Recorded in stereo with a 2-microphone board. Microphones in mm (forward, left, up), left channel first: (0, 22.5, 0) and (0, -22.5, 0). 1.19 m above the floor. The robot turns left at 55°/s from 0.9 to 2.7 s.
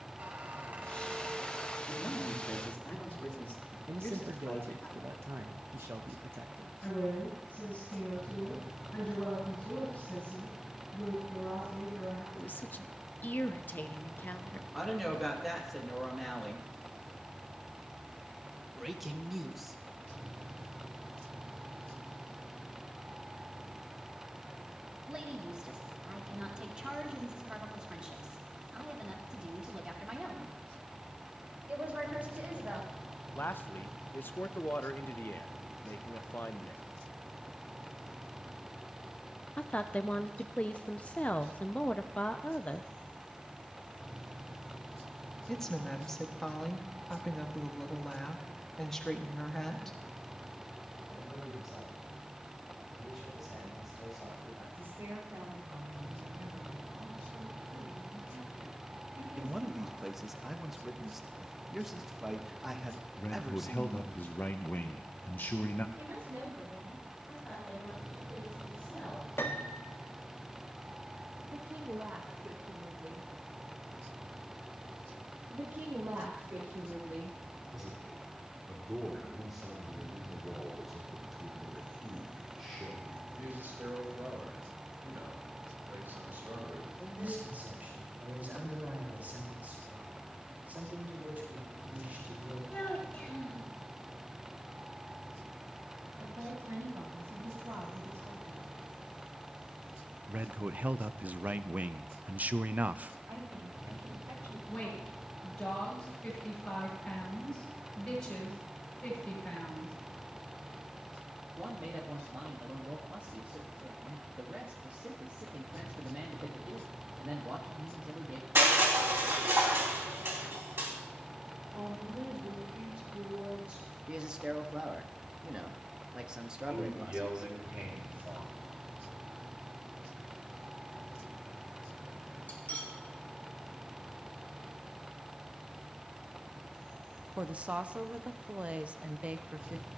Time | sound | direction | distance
0.2 | a squeak | 140° right | 2.5 m
1.9 | a man speaking | 80° left | 3 m
3.9 | a man speaking | 60° right (ahead or behind) | 0.8 m
6.8 | a woman speaking | 35° left (ahead or behind) | 9 m
12.3 | a woman speaking | 45° left (ahead or behind) | 1.0 m
14.7 | a woman speaking | 5° right (ahead or behind) | 2.5 m
18.7 | a man speaking | 5° right (ahead or behind) | 1.5 m
25.1 | a woman speaking | 20° right (ahead or behind) | 3 m
31.7 | a woman speaking | 35° right (ahead or behind) | 4 m
33.4 | a man speaking | 50° left (ahead or behind) | 0.8 m
39.6 | a woman speaking | 30° left (ahead or behind) | 0.5 m
45.5 | a woman speaking | 10° left (ahead or behind) | 1.8 m
51.1 | a man speaking | 5° right (ahead or behind) | 8 m
54.8 | a woman speaking | 55° right (ahead or behind) | 6 m
59.4 | a man speaking | 5° right (ahead or behind) | 1.3 m
63.2 | a man speaking | 45° left (ahead or behind) | 0.8 m
66.0 | a woman speaking | 50° right (ahead or behind) | 9 m
67.3 | a woman speaking | 10° left (ahead or behind) | 8 m
69.4 | a piano | 60° left (ahead or behind) | 1.5 m
71.4 | a woman speaking | 40° right (ahead or behind) | 1.4 m
75.5 | a woman speaking | 60° right (ahead or behind) | 3.5 m
77.7 | a man speaking | 5° right (ahead or behind) | 2.5 m
83.3 | a man speaking | 50° right (ahead or behind) | 6.5 m
87.0 | a man speaking | 40° right (ahead or behind) | 5 m
92.7 | a child speaking | 30° left (ahead or behind) | 5.5 m
96.2 | a woman speaking | 80° right | 9 m
100.3 | a man speaking | 35° right (ahead or behind) | 0.5 m
103.3 | a woman speaking | 80° right | 9 m
104.7 | a woman speaking | 15° left (ahead or behind) | 8 m
111.5 | a man speaking | 35° right (ahead or behind) | 1.7 m
118.5 | crushing | 60° right (ahead or behind) | 3.5 m
121.7 | a woman speaking | 25° right (ahead or behind) | 3 m
124.1 | a man speaking | 20° right (ahead or behind) | 1.4 m
126.7 | a man speaking | 40° right (ahead or behind) | 4.5 m
132.5 | cutlery clinking | 35° left (ahead or behind) | 1.9 m
137.4 | a woman speaking | 25° right (ahead or behind) | 0.7 m